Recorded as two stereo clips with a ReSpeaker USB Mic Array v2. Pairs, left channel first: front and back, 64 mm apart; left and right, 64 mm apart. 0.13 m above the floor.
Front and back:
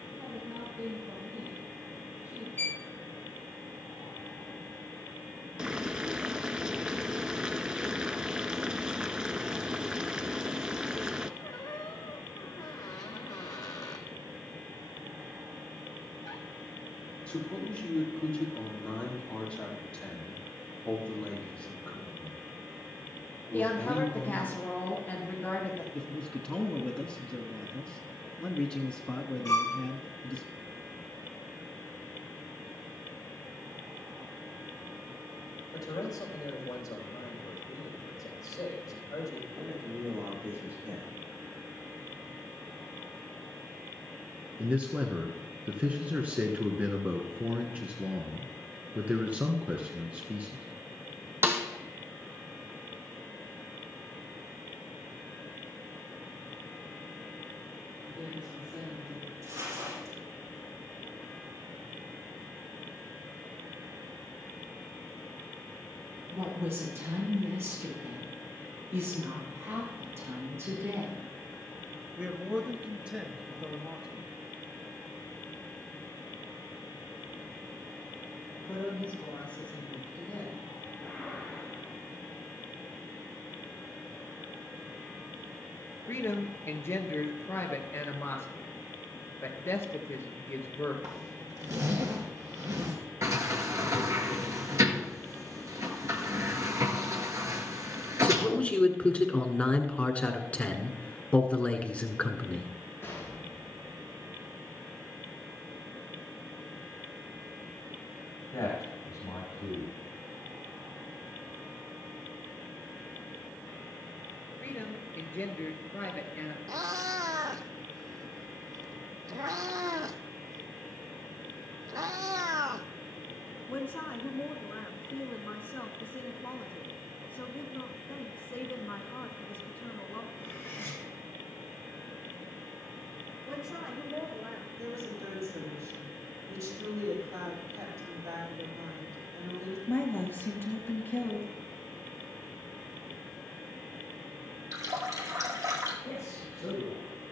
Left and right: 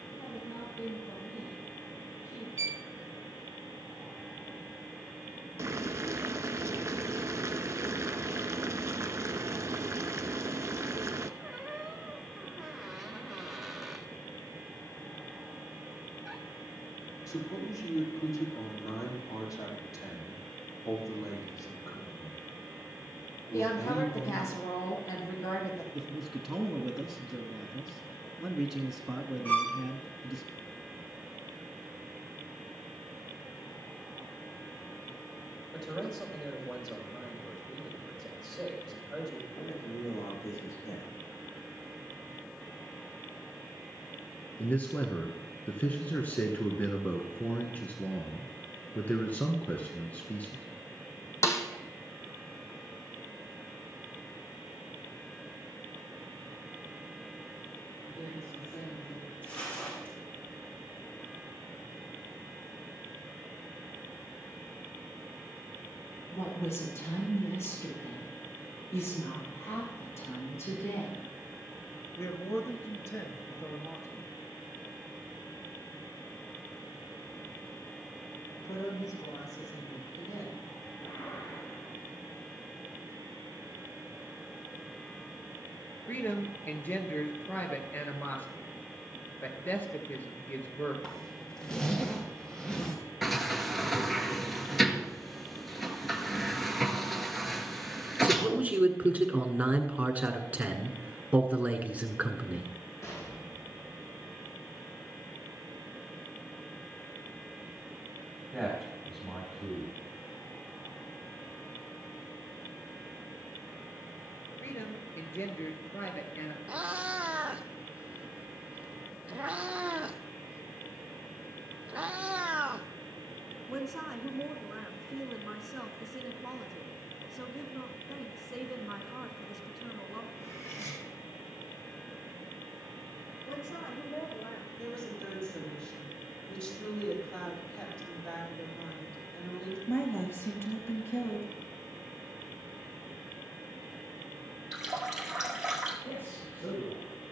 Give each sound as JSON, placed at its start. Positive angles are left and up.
{"t": 0.2, "sound": "a woman speaking", "azimuth_deg": 125, "distance_m": 4.5}
{"t": 2.6, "sound": "a violin", "azimuth_deg": -55, "distance_m": 0.6}
{"t": 5.6, "sound": "boiling", "azimuth_deg": -105, "distance_m": 0.5}
{"t": 11.4, "sound": "a squeak", "azimuth_deg": -5, "distance_m": 1.4}
{"t": 17.3, "sound": "a man speaking", "azimuth_deg": 70, "distance_m": 5.0}
{"t": 23.5, "sound": "a woman speaking", "azimuth_deg": 60, "distance_m": 3.5}
{"t": 25.9, "sound": "a man speaking", "azimuth_deg": -25, "distance_m": 1.2}
{"t": 29.4, "sound": "a violin", "azimuth_deg": 30, "distance_m": 3.0}
{"t": 35.7, "sound": "a man speaking", "azimuth_deg": 5, "distance_m": 4.5}
{"t": 39.5, "sound": "a man speaking", "azimuth_deg": 120, "distance_m": 6.5}
{"t": 44.6, "sound": "a man speaking", "azimuth_deg": 130, "distance_m": 1.3}
{"t": 51.4, "sound": "a snare drum", "azimuth_deg": 130, "distance_m": 1.6}
{"t": 58.1, "sound": "a woman speaking", "azimuth_deg": 110, "distance_m": 4.0}
{"t": 59.4, "sound": "crumpling", "azimuth_deg": 155, "distance_m": 7.0}
{"t": 66.3, "sound": "a woman speaking", "azimuth_deg": 135, "distance_m": 7.5}
{"t": 72.2, "sound": "a man speaking", "azimuth_deg": 115, "distance_m": 2.5}
{"t": 78.5, "sound": "a woman speaking", "azimuth_deg": 70, "distance_m": 6.5}
{"t": 81.0, "sound": "a whoosh", "azimuth_deg": 95, "distance_m": 6.5}
{"t": 86.1, "sound": "a man speaking", "azimuth_deg": 35, "distance_m": 2.0}
{"t": 91.0, "sound": "a zipper", "azimuth_deg": 165, "distance_m": 2.5}
{"t": 93.2, "sound": "a sliding door", "azimuth_deg": 180, "distance_m": 1.5}
{"t": 98.2, "sound": "a man speaking", "azimuth_deg": -50, "distance_m": 1.4}
{"t": 103.0, "sound": "an explosion", "azimuth_deg": 50, "distance_m": 5.0}
{"t": 108.5, "sound": "a man speaking", "azimuth_deg": 0, "distance_m": 4.5}
{"t": 114.6, "sound": "a man speaking", "azimuth_deg": 50, "distance_m": 1.9}
{"t": 116.7, "sound": "a cat meowing", "azimuth_deg": -160, "distance_m": 0.6}
{"t": 123.7, "sound": "a woman speaking", "azimuth_deg": -5, "distance_m": 1.3}
{"t": 130.3, "sound": "cutlery clinking", "azimuth_deg": 50, "distance_m": 4.0}
{"t": 133.4, "sound": "a woman speaking", "azimuth_deg": 105, "distance_m": 3.0}
{"t": 134.8, "sound": "a woman speaking", "azimuth_deg": 165, "distance_m": 4.5}
{"t": 139.9, "sound": "a woman speaking", "azimuth_deg": 45, "distance_m": 3.0}
{"t": 144.7, "sound": "a running tap", "azimuth_deg": -170, "distance_m": 2.0}
{"t": 146.0, "sound": "a man speaking", "azimuth_deg": 40, "distance_m": 6.5}